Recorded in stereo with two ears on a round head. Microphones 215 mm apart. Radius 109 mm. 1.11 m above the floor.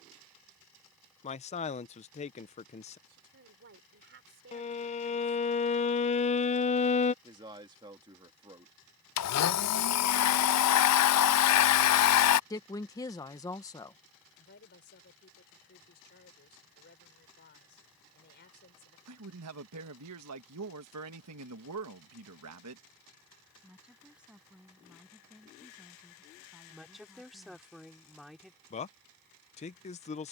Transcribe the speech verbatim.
My silence was taken for consent. His eyes fell to her throat. Dick winked his eyes also. Invited by several people to prove these charges, the Reverend replies, in the absence of... I wouldn't have a pair of ears like yours for anything in the world, Peter Rabbit. Much of their suffering might have been prevented by... Much of their suffering might have... Bah, take this little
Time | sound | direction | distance
1.2 | a man speaking | 30° left (ahead or behind) | ?
3.1 | a woman speaking | 55° right (ahead or behind) | ?
4.5 | a violin | 30° left (ahead or behind) | ?
7.2 | a man speaking | 20° right (ahead or behind) | ?
9.2 | a blender | 75° left (ahead or behind) | ?
12.5 | a woman speaking | 15° left (ahead or behind) | ?
14.4 | a woman speaking | 45° left (ahead or behind) | ?
19.1 | a man speaking | 75° right (ahead or behind) | ?
23.6 | a woman speaking | 5° right (ahead or behind) | ?
26.7 | a woman speaking | centre (ahead or behind) | ?
28.7 | a man speaking | 30° left (ahead or behind) | ?